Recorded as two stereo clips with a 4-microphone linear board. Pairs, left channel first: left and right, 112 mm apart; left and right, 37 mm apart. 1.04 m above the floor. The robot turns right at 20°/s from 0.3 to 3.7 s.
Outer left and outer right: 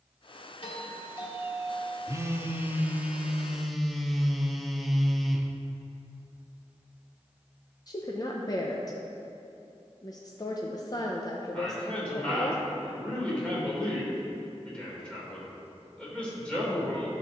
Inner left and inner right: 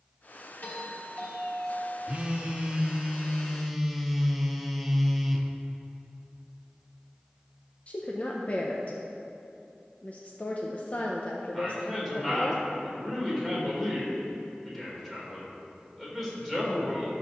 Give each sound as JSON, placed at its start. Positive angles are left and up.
{"t": 0.6, "sound": "a doorbell", "side_deg": 55, "distance_m": 2.5}
{"t": 2.1, "sound": "a phone buzzing", "azimuth_deg": -30, "distance_m": 0.7}
{"t": 7.9, "sound": "a woman speaking", "side_deg": 35, "distance_m": 0.7}
{"t": 11.5, "sound": "a man speaking", "side_deg": 10, "distance_m": 3.5}